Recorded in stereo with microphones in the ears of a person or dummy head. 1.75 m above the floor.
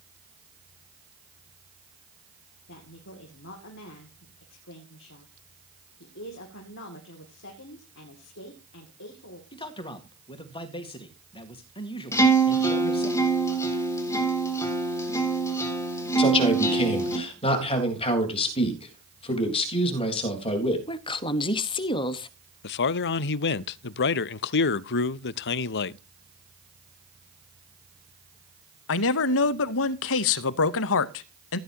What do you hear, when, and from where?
2.7 s a woman speaking: 60° left (ahead or behind), 2 m
9.5 s a man speaking: 25° left (ahead or behind), 1.5 m
12.1 s a guitar: 15° left (ahead or behind), 2.5 m
16.2 s a man speaking: 30° left (ahead or behind), 3.5 m
20.9 s a woman speaking: 30° left (ahead or behind), 1.0 m
22.6 s a man speaking: 60° left (ahead or behind), 0.5 m
28.9 s a man speaking: 65° left (ahead or behind), 0.7 m